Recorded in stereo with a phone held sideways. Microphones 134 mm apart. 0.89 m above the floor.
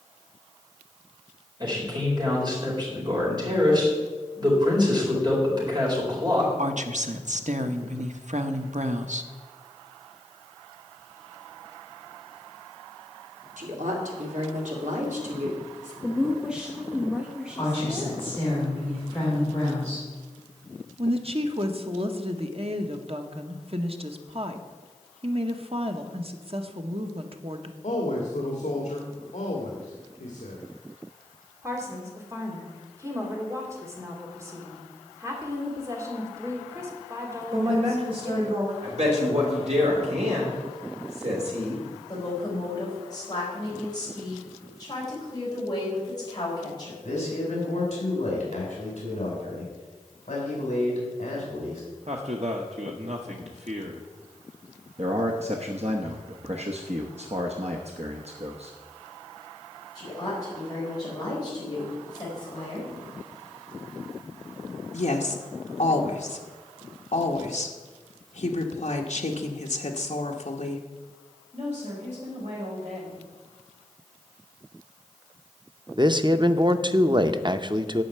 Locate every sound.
1.6 s a man speaking: 35° right (ahead or behind), 4.5 m
6.6 s a woman speaking: 65° right (ahead or behind), 0.8 m
13.6 s a woman speaking: 75° right (ahead or behind), 2.5 m
16.0 s a woman speaking: 5° right (ahead or behind), 1.1 m
17.6 s a woman speaking: 20° left (ahead or behind), 4.5 m
21.0 s a woman speaking: 45° right (ahead or behind), 0.9 m
27.8 s a man speaking: 65° left (ahead or behind), 1.6 m
31.6 s a woman speaking: 25° right (ahead or behind), 2.5 m
37.5 s a woman speaking: 45° right (ahead or behind), 4 m
38.8 s a man speaking: 55° right (ahead or behind), 3.5 m
42.1 s a woman speaking: 30° left (ahead or behind), 4.5 m
47.0 s a man speaking: 55° left (ahead or behind), 5.5 m
52.1 s a man speaking: 55° right (ahead or behind), 0.9 m
55.0 s a man speaking: 55° right (ahead or behind), 0.8 m
60.0 s a woman speaking: 30° left (ahead or behind), 4.5 m
64.9 s a woman speaking: 65° left (ahead or behind), 0.9 m
71.5 s a woman speaking: 65° right (ahead or behind), 4 m
76.0 s a man speaking: 35° right (ahead or behind), 0.6 m